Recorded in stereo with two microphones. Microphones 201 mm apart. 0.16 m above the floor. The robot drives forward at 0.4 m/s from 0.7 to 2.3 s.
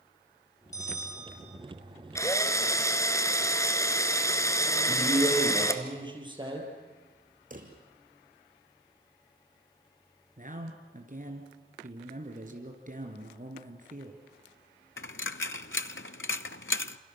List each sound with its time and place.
0.7 s a bell: 15° left (ahead or behind), 3 m
2.1 s a drill: 15° left (ahead or behind), 1.4 m
4.9 s a man speaking: 25° right (ahead or behind), 5 m
7.5 s a drawer: 40° right (ahead or behind), 3.5 m
10.4 s a man speaking: 40° right (ahead or behind), 3 m
15.0 s a dropped coin: 70° left (ahead or behind), 0.6 m